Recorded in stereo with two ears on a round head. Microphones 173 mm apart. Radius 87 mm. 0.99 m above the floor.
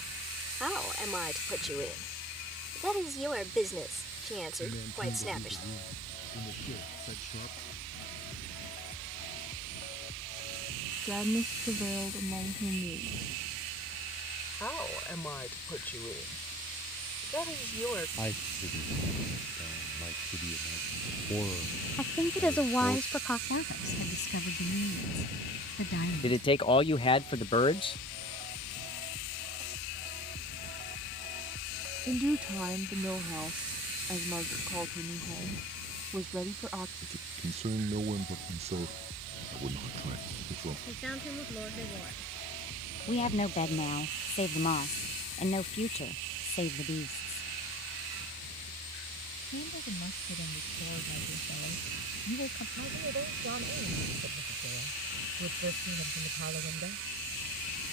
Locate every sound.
0.6 s a woman speaking: centre (ahead or behind)
4.6 s a man speaking: 40° left (ahead or behind)
11.0 s a woman speaking: centre (ahead or behind)
14.6 s a woman speaking: 10° left (ahead or behind)
18.2 s a man speaking: 10° left (ahead or behind)
22.0 s a woman speaking: 5° left (ahead or behind)
23.5 s a woman speaking: 60° left (ahead or behind)
26.2 s a man speaking: 25° left (ahead or behind)
32.1 s a woman speaking: 5° right (ahead or behind)
37.0 s a man speaking: 35° right (ahead or behind)
40.9 s a woman speaking: 5° left (ahead or behind)
43.1 s a woman speaking: 35° left (ahead or behind)
49.5 s a woman speaking: 55° left (ahead or behind)
52.8 s a woman speaking: 60° right (ahead or behind)